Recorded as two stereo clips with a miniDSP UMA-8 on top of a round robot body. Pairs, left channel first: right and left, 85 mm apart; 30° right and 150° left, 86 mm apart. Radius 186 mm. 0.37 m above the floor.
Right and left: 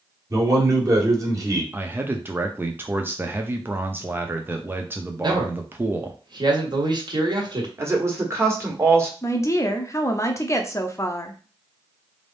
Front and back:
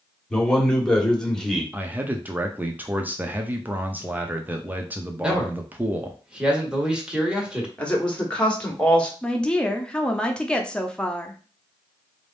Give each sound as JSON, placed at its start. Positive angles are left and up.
{"t": 0.3, "sound": "a man speaking", "azimuth_deg": 50, "distance_m": 1.9}
{"t": 1.7, "sound": "a man speaking", "azimuth_deg": 110, "distance_m": 0.9}
{"t": 5.2, "sound": "a man speaking", "azimuth_deg": 70, "distance_m": 1.8}
{"t": 7.8, "sound": "a woman speaking", "azimuth_deg": 40, "distance_m": 1.8}
{"t": 9.2, "sound": "a woman speaking", "azimuth_deg": -100, "distance_m": 1.1}